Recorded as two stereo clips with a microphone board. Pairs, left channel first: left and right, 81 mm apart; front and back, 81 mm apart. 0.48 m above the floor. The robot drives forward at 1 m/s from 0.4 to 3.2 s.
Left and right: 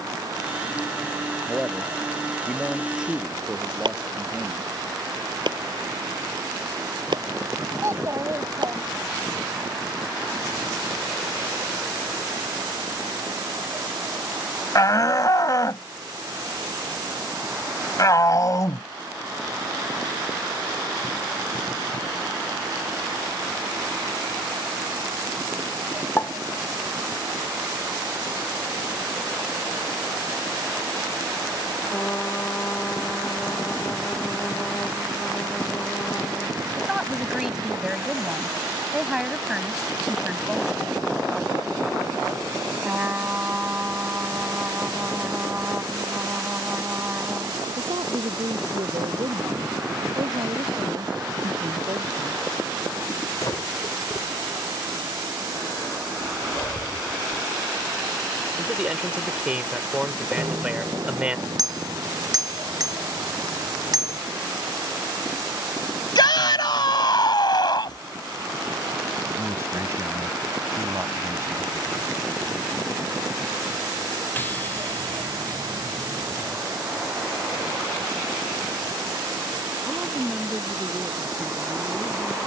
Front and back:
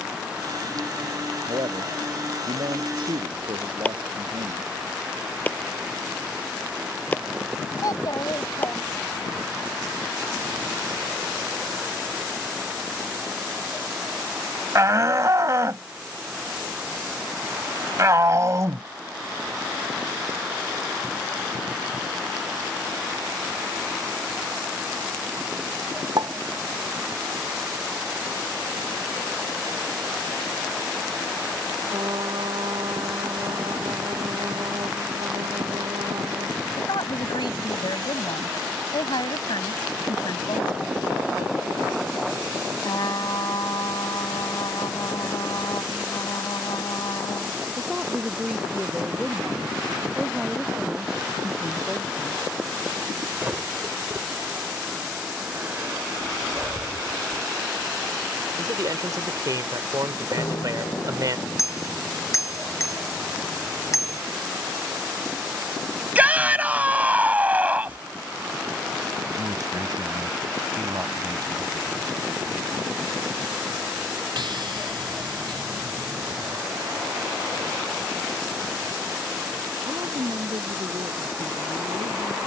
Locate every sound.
1.5 s a man speaking: 170° right
3.9 s chopping: 70° right
7.8 s a child speaking: 40° right
14.8 s a shout: 130° left
26.2 s a pop: 150° left
31.9 s a trumpet: 160° left
36.8 s a woman speaking: 5° right
42.8 s a trumpet: 25° right
47.8 s a woman speaking: 95° right
53.4 s breathing: 120° left
58.6 s a man speaking: 160° right
60.4 s a bicycle bell: 50° right
66.2 s a shout: 110° left
69.3 s a man speaking: 145° right
74.4 s a chime: 155° left
79.8 s a woman speaking: 170° right